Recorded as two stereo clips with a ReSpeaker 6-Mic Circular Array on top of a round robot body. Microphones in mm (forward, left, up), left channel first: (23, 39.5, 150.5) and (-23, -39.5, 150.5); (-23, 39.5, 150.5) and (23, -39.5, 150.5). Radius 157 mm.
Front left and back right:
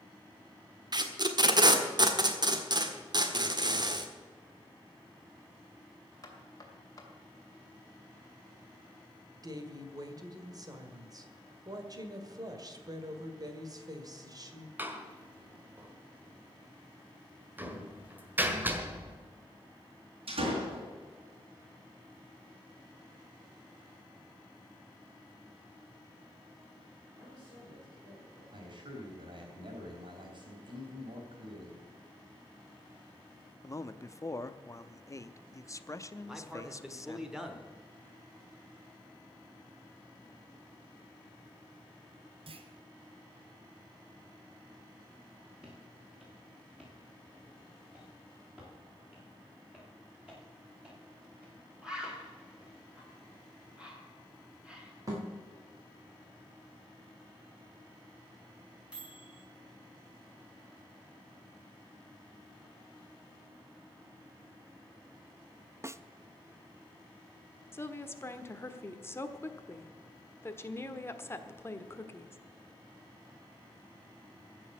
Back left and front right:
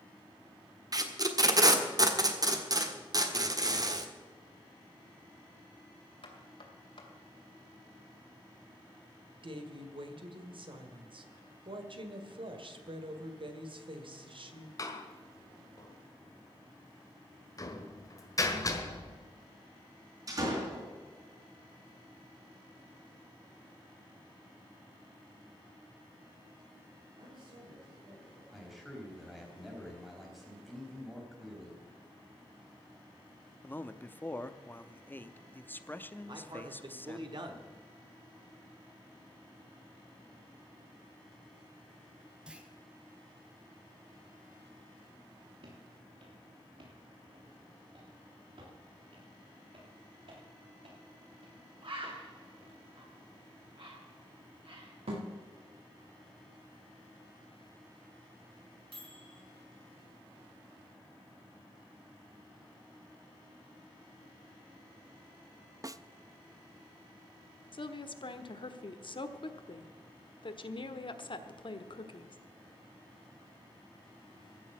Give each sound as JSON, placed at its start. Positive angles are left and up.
{"t": 0.9, "sound": "tape being pulled", "azimuth_deg": -95, "distance_m": 1.6}
{"t": 6.2, "sound": "knocking", "azimuth_deg": 110, "distance_m": 2.5}
{"t": 9.4, "sound": "a woman speaking", "azimuth_deg": -75, "distance_m": 2.0}
{"t": 14.8, "sound": "a door slam", "azimuth_deg": 170, "distance_m": 1.7}
{"t": 20.3, "sound": "a door slam", "azimuth_deg": -110, "distance_m": 4.0}
{"t": 27.2, "sound": "a man speaking", "azimuth_deg": -40, "distance_m": 6.5}
{"t": 28.5, "sound": "a man speaking", "azimuth_deg": -150, "distance_m": 4.0}
{"t": 33.6, "sound": "a man speaking", "azimuth_deg": 70, "distance_m": 0.9}
{"t": 36.3, "sound": "a man speaking", "azimuth_deg": -35, "distance_m": 1.5}
{"t": 42.5, "sound": "a clunk", "azimuth_deg": -140, "distance_m": 1.0}
{"t": 45.6, "sound": "footsteps", "azimuth_deg": -35, "distance_m": 5.0}
{"t": 51.8, "sound": "a bird", "azimuth_deg": -40, "distance_m": 3.0}
{"t": 55.1, "sound": "a thud", "azimuth_deg": -65, "distance_m": 5.5}
{"t": 58.9, "sound": "a microwave", "azimuth_deg": -40, "distance_m": 4.5}
{"t": 65.8, "sound": "a snare drum", "azimuth_deg": -80, "distance_m": 0.7}
{"t": 67.7, "sound": "a woman speaking", "azimuth_deg": 120, "distance_m": 1.3}